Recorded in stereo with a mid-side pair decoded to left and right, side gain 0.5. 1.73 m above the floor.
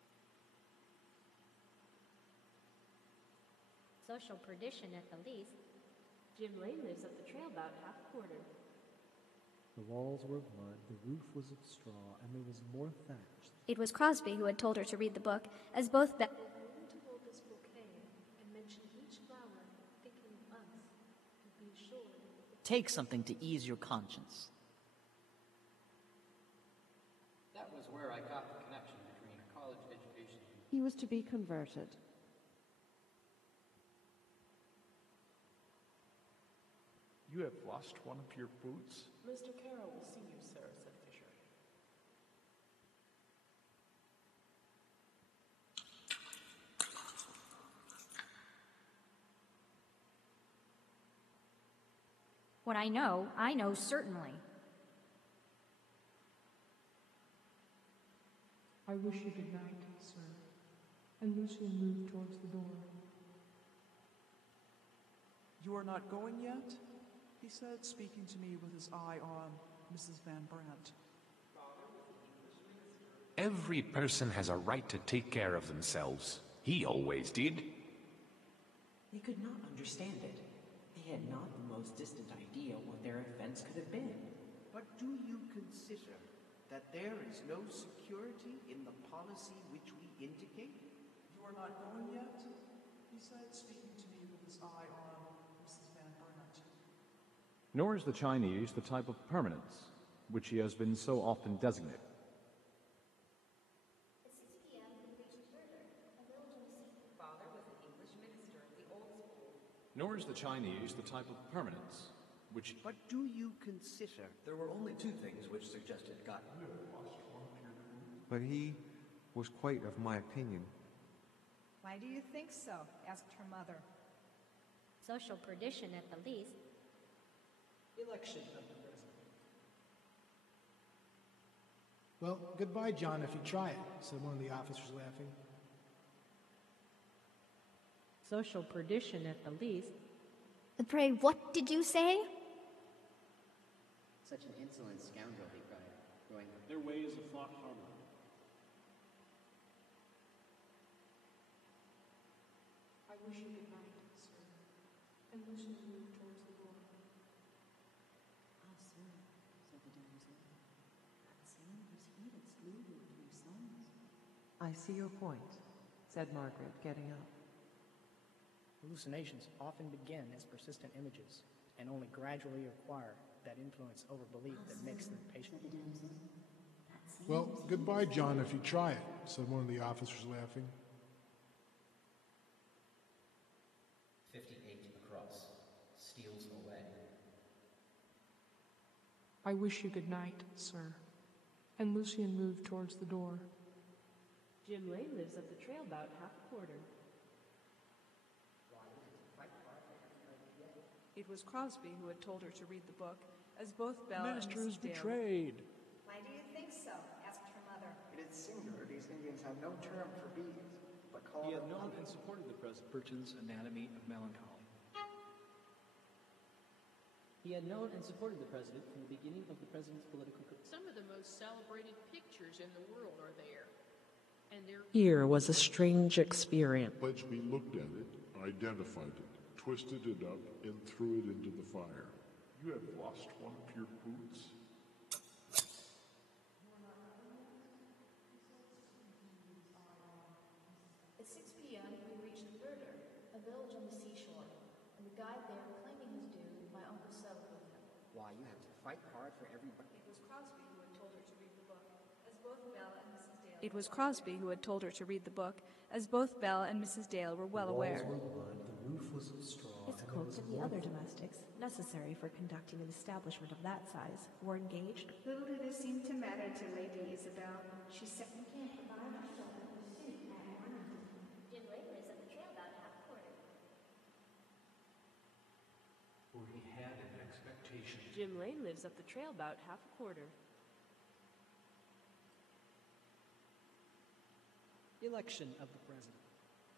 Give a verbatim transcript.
Social perdition at the least. Jim Lane lives up the trail about half a quarter. The walls were of mud, the roof was of straw, and there was more thatch. It was Crosby who had told her to read the book, as both Beth and to hold this bouquet and mention each flower, thinking of us, and be sure. Take something to ease your conscience. That was where I got the connection between a college education. He was to be converted. You have lost one of your boots? Mister Carroll will see you, sir, said Fisher. What I know, I know certainly. I wish you good night, sir. And Lucien moved towards the door. You are not going yet? He said, speaking to me with his eye on Missus Van Brandt. Every person has a right to take care of themselves. He always did. They could not understand it. They had not the most distant idea what their offense could have been. But do you consider that there is no security in the policy which we indicate? You are not going yet? He said, speaking to me with his eye on Missus Van Brandt. Nor is the Chinese the type of permanence which he has been so often designated. At six p m we reached further, a village in the Father was an English minister of the old school. Nor is the Chinese the type of permanence which... But do you consider... There were only two things which suggested God. But he was quite of my opinion. Why do you think so? Asked her mother. Social perdition at the least. Election of the president. Well, goodbye, John, if you try it, said one of the officers, laughing. Social perdition at the least. And pray, what did you say? Such an insolent scoundrel, he cried, going up. Their ways of thought harbor. I wish you good night, sir. And Lucien moved towards the door. Ah, sir, said the damsel, that same was he that slew your three sons. I see your point, said Margaret, getting up. Hallucinations often begin as persistent images, and only gradually acquire that influence over belief ah, that sir, makes them patient. The damsel, well, goodbye, John, if you try it, said one of the officers, laughing. Fifty-eight across, steals away. I wish you good night, sir. And Lucien moved towards the door. Jim Lane lives up the trail about half a quarter. It was Crosby who had told her to read the book, as both Belle and Missus is betrayed. Why do you think so? Asked her mother. It is singular. These Indians have no term for bees, but call He had known puppets. And supported the president. Burton's Anatomy of Melancholy. He had known and supported the president from the beginning of the president's political career. Some of the most celebrated pictures in the world are there. And they're Here was a strange experience. Fledgeby looked at it, identified it, twisted it up, and threw it into the fire. You have lost one of your boots. At six p m we reached Verder, a village on the seashore, and the guide there claiming his due, my uncle settled with him. Why, you have to fight hard for everybody. It was Crosby who had told her to read the book, as both Belle and Missus Dale. It was Crosby who had told her to read the book, as both Belle and Missus Dale were well aware. The walls were mud, the roof was of straw. It's cloaked of the other domestics, necessary for conducting an establishment of that size, were engaged. Little did this seem to matter to Lady Isabel. She said, "You can't provide yourself with a suit at one." Jim Lane lives at the trail about half a quarter. For he had an expectation. Jim Lane lives up the trail about half a quarter. Election of the president.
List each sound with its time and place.
4.0 s a woman speaking: 30° left, 1.7 m
6.4 s a woman speaking: 40° right, 2.5 m
9.8 s a man speaking: 20° right, 1.0 m
13.7 s a woman speaking: 30° left, 0.6 m
16.4 s a woman speaking: 15° right, 4.5 m
22.6 s a man speaking: 55° right, 0.5 m
27.5 s a man speaking: 15° right, 5 m
30.7 s a woman speaking: 25° left, 0.5 m
37.3 s a man speaking: 10° right, 1.4 m
39.2 s a woman speaking: 45° right, 3.5 m
45.8 s chewing: 55° left, 2 m
52.7 s a woman speaking: 20° left, 0.8 m
58.9 s a woman speaking: 45° right, 2 m
65.6 s a woman speaking: 60° right, 1.2 m
71.4 s a woman speaking: 70° left, 7 m
73.4 s a man speaking: straight ahead, 1.0 m
79.1 s a woman speaking: 45° left, 3.5 m
84.7 s a man speaking: 20° left, 3.5 m
91.3 s a woman speaking: 20° left, 8.5 m
97.7 s a man speaking: 25° right, 0.5 m
104.2 s a woman speaking: 70° left, 7.5 m
107.0 s a woman speaking: straight ahead, 8.5 m
110.0 s a man speaking: 65° right, 1.6 m
112.8 s a man speaking: 50° left, 0.7 m
114.5 s a man speaking: 65° left, 3 m
116.5 s a man speaking: 15° left, 9.5 m
118.3 s a man speaking: 55° left, 0.7 m
121.8 s a woman speaking: 35° right, 1.3 m
125.0 s a woman speaking: 70° right, 1.0 m
128.0 s a man speaking: 30° left, 6 m
132.2 s a man speaking: 25° left, 1.9 m
138.2 s a woman speaking: 40° right, 0.7 m
140.8 s a woman speaking: 20° left, 0.6 m
144.2 s a man speaking: 55° right, 3 m
146.7 s a man speaking: 25° right, 4 m
153.1 s a woman speaking: 15° left, 7 m
158.6 s a woman speaking: straight ahead, 3.5 m
164.6 s a woman speaking: 60° left, 1.1 m
168.8 s a man speaking: 35° left, 1.3 m
174.5 s a woman speaking: 60° left, 3.5 m
177.3 s a man speaking: 60° left, 1.0 m
184.3 s a man speaking: 15° left, 8.5 m
189.4 s a woman speaking: 20° right, 1.0 m
194.7 s a woman speaking: 15° right, 1.6 m
198.7 s a man speaking: 45° left, 8.5 m
201.2 s a woman speaking: 15° left, 1.2 m
204.2 s a man speaking: 15° left, 0.6 m
206.1 s a woman speaking: 40° left, 6.5 m
208.1 s a man speaking: 15° left, 5.5 m
211.4 s a man speaking: 65° right, 1.6 m
212.9 s a man speaking: 10° left, 2 m
214.9 s a violin: 35° left, 1.4 m
217.4 s a man speaking: 50° right, 1.4 m
220.7 s a woman speaking: 50° left, 1.8 m
224.9 s a woman speaking: 25° left, 0.5 m
227.0 s a man speaking: 25° left, 1.8 m
232.6 s a man speaking: 25° right, 3.5 m
235.1 s scissors: 60° right, 1.0 m
236.6 s a woman speaking: 30° left, 8.5 m
241.2 s a woman speaking: 20° left, 7.5 m
248.1 s a man speaking: 15° right, 3 m
249.9 s a woman speaking: 25° left, 7.5 m
253.6 s a woman speaking: 10° right, 0.5 m
257.5 s a man speaking: straight ahead, 5.5 m
259.9 s a woman speaking: 55° left, 1.2 m
265.2 s a woman speaking: 20° left, 4.5 m
268.3 s a woman speaking: 40° left, 8 m
271.5 s a woman speaking: 20° left, 9.5 m
276.3 s a man speaking: 50° left, 7 m
278.1 s a woman speaking: 15° right, 0.9 m
285.0 s a man speaking: 65° right, 0.8 m